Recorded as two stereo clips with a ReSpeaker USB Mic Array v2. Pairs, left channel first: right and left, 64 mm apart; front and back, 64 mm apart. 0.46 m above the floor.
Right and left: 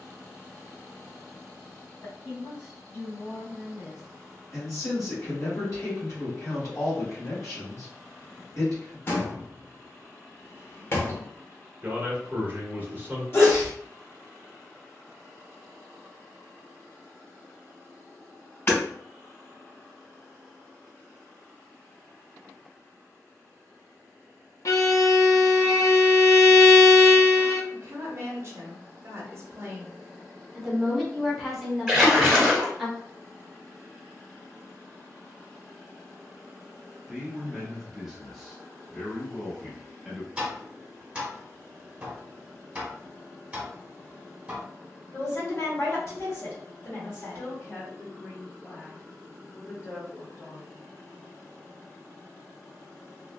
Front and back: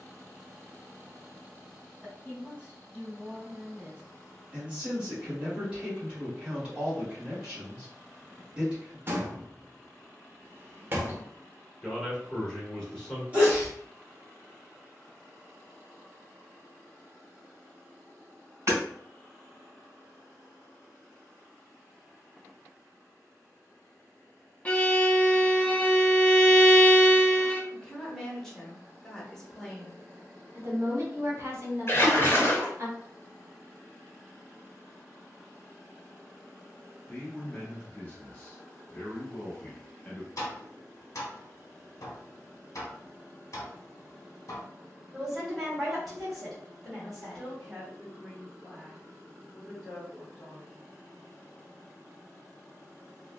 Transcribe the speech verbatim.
But he must do more than this. And since it can never take into account all the connections, it can... John F. Pershing was the son... You cannot manage him. That is plain. At the moment you are passing number two, they were men of business, very wealthy, and a... I will send a man right up to fix it, the man said. Still kept the green flag with a dove worked on it.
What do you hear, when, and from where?
2.0 s a woman speaking: 115° right, 1.9 m
4.5 s a man speaking: 110° right, 1.6 m
9.1 s a door slam: 135° right, 0.6 m
11.8 s a man speaking: 70° left, 1.0 m
13.3 s a sneeze: 120° right, 1.4 m
18.7 s hammering: 140° right, 2.0 m
24.6 s a violin: 65° right, 0.5 m
27.7 s a woman speaking: 80° left, 1.0 m
30.6 s a woman speaking: 175° left, 1.2 m
31.9 s a splash: 15° left, 1.3 m
37.1 s a man speaking: 10° left, 0.9 m
40.4 s tapping: 20° left, 1.1 m
45.1 s a woman speaking: 90° right, 1.9 m
47.0 s a woman speaking: 85° right, 1.4 m